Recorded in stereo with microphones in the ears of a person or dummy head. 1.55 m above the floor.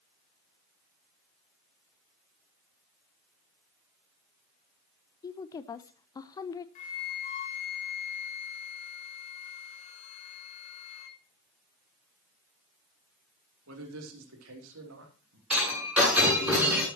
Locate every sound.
5.2 s a woman speaking: 20° left (ahead or behind), 0.7 m
6.8 s a flute: 40° left (ahead or behind), 3 m
13.7 s a man speaking: 70° right (ahead or behind), 3 m
15.5 s breaking glass: 10° right (ahead or behind), 9 m